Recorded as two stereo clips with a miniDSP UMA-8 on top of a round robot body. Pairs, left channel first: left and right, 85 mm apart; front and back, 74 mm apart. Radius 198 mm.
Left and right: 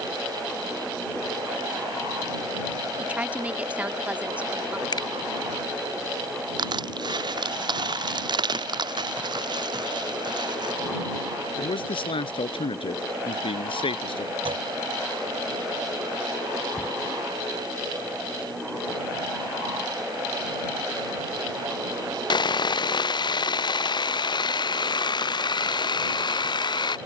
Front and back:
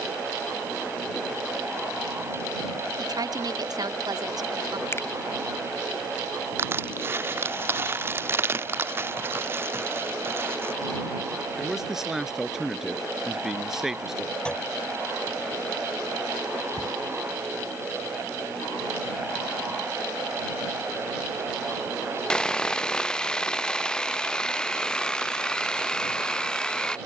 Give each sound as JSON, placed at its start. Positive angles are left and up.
{"t": 3.0, "sound": "a woman speaking", "azimuth_deg": -165}
{"t": 4.9, "sound": "a finger snap", "azimuth_deg": 55}
{"t": 6.6, "sound": "crushing", "azimuth_deg": -125}
{"t": 11.6, "sound": "a man speaking", "azimuth_deg": 95}
{"t": 14.4, "sound": "a clunk", "azimuth_deg": -80}
{"t": 16.8, "sound": "a cupboard door", "azimuth_deg": 175}
{"t": 22.3, "sound": "sawing", "azimuth_deg": 75}